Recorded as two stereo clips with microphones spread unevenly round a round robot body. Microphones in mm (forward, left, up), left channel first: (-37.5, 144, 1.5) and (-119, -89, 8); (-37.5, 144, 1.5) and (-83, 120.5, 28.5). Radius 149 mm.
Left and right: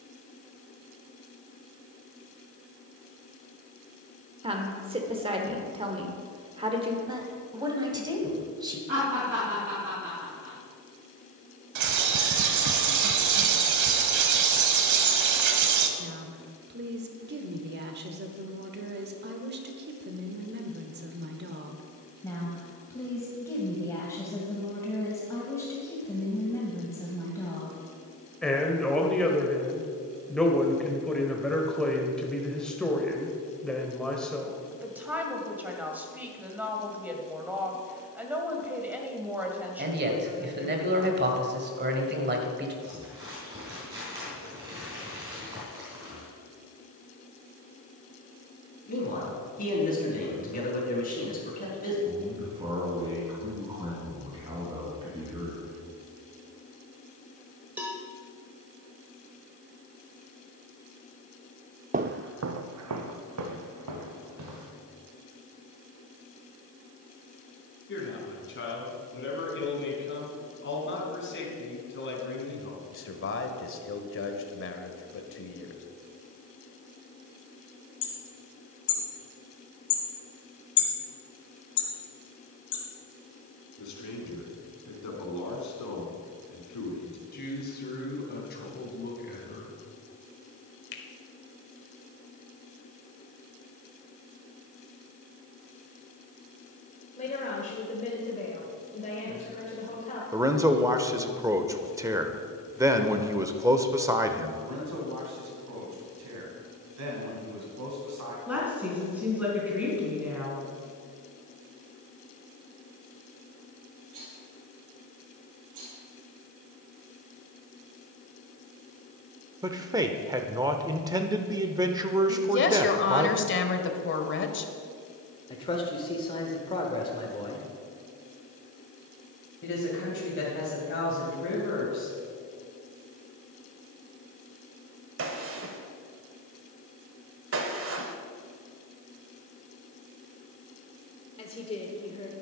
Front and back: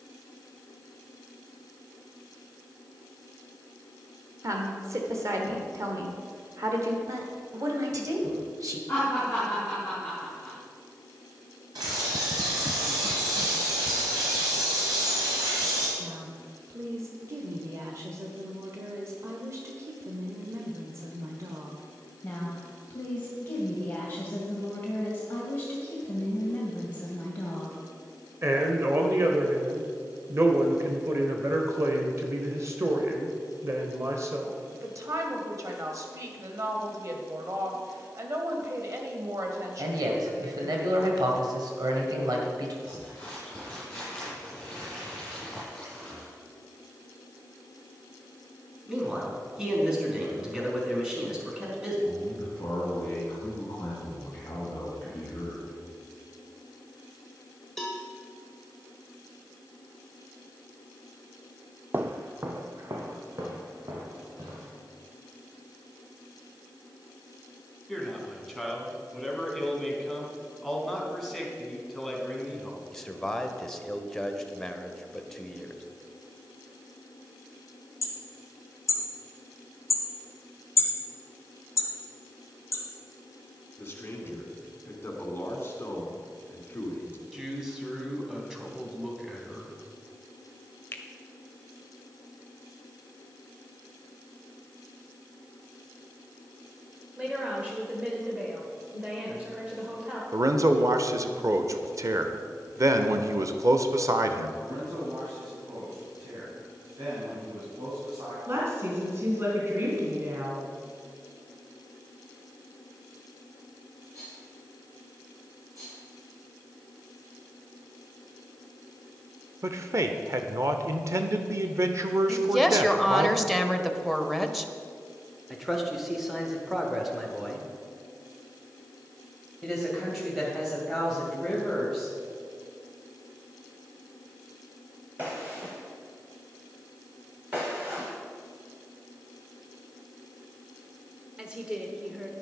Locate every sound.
4.4 s a woman speaking: 145° right, 1.4 m
7.1 s a woman speaking: straight behind, 2.5 m
8.9 s laughter: 50° right, 4.5 m
11.8 s a bird: 105° right, 1.0 m
16.0 s a woman speaking: 95° right, 1.1 m
22.2 s a woman speaking: 10° right, 2 m
28.4 s a man speaking: 155° left, 1.3 m
34.7 s a woman speaking: 170° left, 2 m
39.8 s a man speaking: 150° right, 1.9 m
42.8 s crumpling: 35° right, 4 m
48.9 s a man speaking: 125° left, 5 m
52.0 s a man speaking: 35° right, 3 m
57.8 s a cowbell: 25° right, 0.7 m
61.9 s footsteps: 165° right, 0.6 m; by 64.7 s 100° right, 2.5 m
67.9 s a man speaking: 110° left, 3.5 m
72.9 s a man speaking: 85° left, 1.4 m
78.0 s hammering: 45° left, 1.9 m
83.8 s a man speaking: 65° left, 3 m
87.3 s a man speaking: 120° left, 3 m
90.9 s a finger snap: 30° left, 1.1 m
97.2 s a woman speaking: 120° left, 1.9 m
100.3 s a man speaking: straight behind, 1.0 m
104.6 s a man speaking: 105° right, 3 m
108.5 s a woman speaking: 165° left, 3.5 m
114.1 s a rattle: 90° right, 3.5 m
119.6 s a man speaking: 165° right, 0.8 m
122.3 s a woman speaking: 100° left, 1.4 m
125.5 s a man speaking: 35° left, 1.1 m
129.6 s a woman speaking: 100° left, 2.5 m
135.2 s a gunshot: 65° right, 0.7 m
141.4 s a woman speaking: 85° left, 1.2 m